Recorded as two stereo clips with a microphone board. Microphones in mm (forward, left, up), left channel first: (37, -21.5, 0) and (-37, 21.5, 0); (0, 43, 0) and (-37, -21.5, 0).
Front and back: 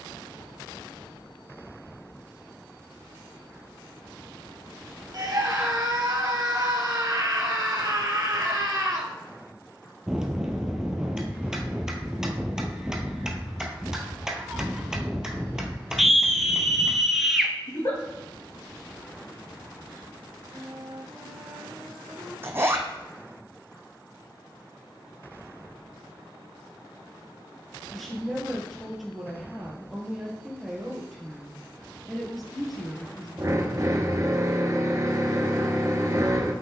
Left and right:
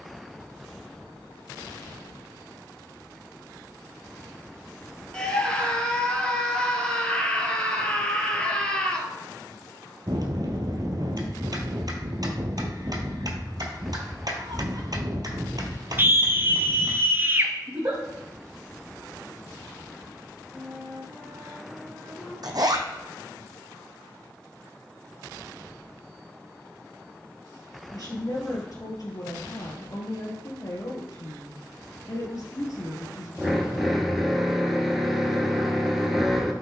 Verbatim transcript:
I should never have told you what I have, only I think I owe it to you. And it was easier because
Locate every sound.
5.1 s a scream: 135° left, 2.5 m
10.1 s a bell: 130° right, 1.3 m
16.0 s a scream: 125° right, 1.3 m
17.7 s a giggle: 70° right, 3.5 m
20.5 s a flute: 170° left, 3 m
22.4 s a zipper: 150° right, 1.3 m
27.9 s a woman speaking: 60° left, 2.5 m
33.4 s a drill: 150° left, 1.3 m